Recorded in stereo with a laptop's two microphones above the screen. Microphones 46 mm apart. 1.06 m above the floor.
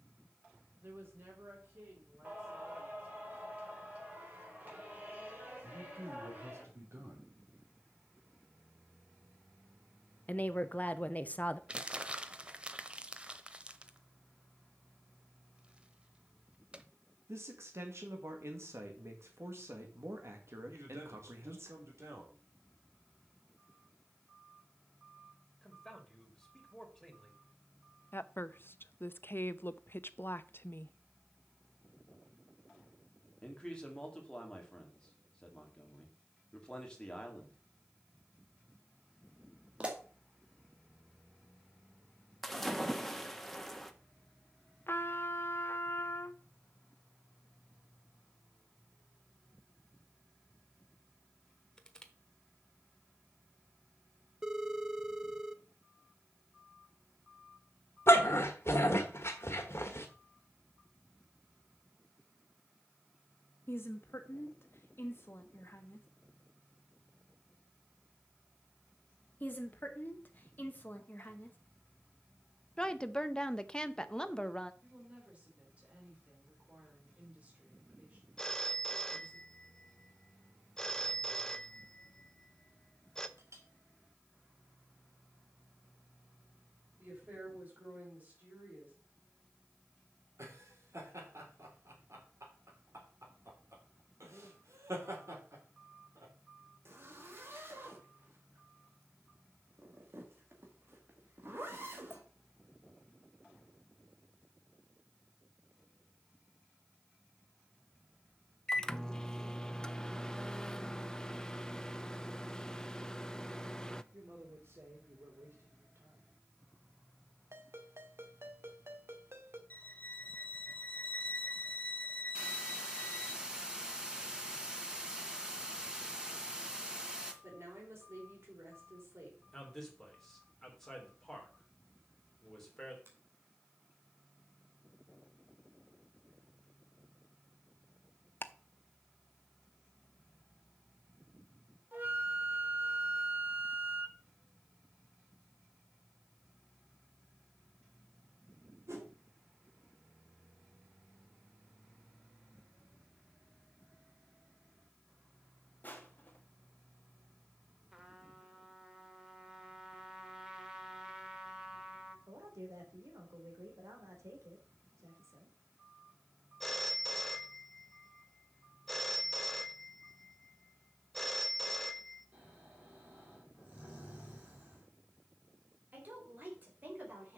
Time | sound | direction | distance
0.8 | a woman speaking | 50° right (ahead or behind) | 1.0 m
2.2 | singing | 40° right (ahead or behind) | 5 m
5.6 | a man speaking | 80° right | 3.5 m
10.3 | a woman speaking | 35° left (ahead or behind) | 0.6 m
11.7 | crumpling | 25° right (ahead or behind) | 0.9 m
17.3 | a man speaking | 65° right (ahead or behind) | 2.0 m
20.7 | a man speaking | 75° right (ahead or behind) | 3.5 m
25.6 | a man speaking | 5° left (ahead or behind) | 3 m
28.1 | a woman speaking | 50° left (ahead or behind) | 0.7 m
33.4 | a man speaking | 15° left (ahead or behind) | 2.0 m
39.8 | a pop | 25° right (ahead or behind) | 1.9 m
42.4 | a splash | 5° left (ahead or behind) | 1.3 m
44.9 | a trumpet | 50° left (ahead or behind) | 0.7 m
51.8 | crushing | 15° left (ahead or behind) | 0.9 m
54.4 | a phone ringing | 10° right (ahead or behind) | 0.6 m
58.1 | a dog barking | 60° left (ahead or behind) | 1.4 m
63.7 | a woman speaking | 55° left (ahead or behind) | 1.2 m
69.4 | a woman speaking | 40° left (ahead or behind) | 1.2 m
72.8 | a woman speaking | 15° left (ahead or behind) | 0.6 m
74.8 | a woman speaking | 30° right (ahead or behind) | 3.5 m
78.4 | a phone ringing | 15° left (ahead or behind) | 0.6 m
83.4 | a clink | 75° right (ahead or behind) | 1.9 m
87.0 | a woman speaking | 30° right (ahead or behind) | 5 m
90.4 | laughter | 75° right (ahead or behind) | 4 m
96.8 | a zipper | 55° right (ahead or behind) | 2 m
102.1 | a clink | 55° left (ahead or behind) | 1.6 m
108.7 | a microwave | 15° left (ahead or behind) | 0.5 m
114.1 | a man speaking | 60° right (ahead or behind) | 3 m
117.5 | a ringtone | 60° right (ahead or behind) | 1.3 m
119.7 | a violin | 35° left (ahead or behind) | 0.6 m
122.3 | a hiss | 15° right (ahead or behind) | 2.5 m
127.4 | a woman speaking | 60° right (ahead or behind) | 4 m
129.5 | a man speaking | 10° left (ahead or behind) | 3 m
133.1 | a finger snap | 55° right (ahead or behind) | 2.5 m
138.4 | ticking | 45° left (ahead or behind) | 0.7 m
141.9 | a flute | 40° right (ahead or behind) | 1.7 m
148.9 | a whoosh | 75° right (ahead or behind) | 3.5 m
155.8 | crushing | 40° left (ahead or behind) | 1.4 m
157.9 | a trumpet | 15° right (ahead or behind) | 1.1 m
162.3 | a man speaking | 85° right | 3 m
166.6 | a phone ringing | 5° left (ahead or behind) | 0.7 m
172.3 | snoring | 30° right (ahead or behind) | 4 m
175.9 | a woman speaking | 40° right (ahead or behind) | 4 m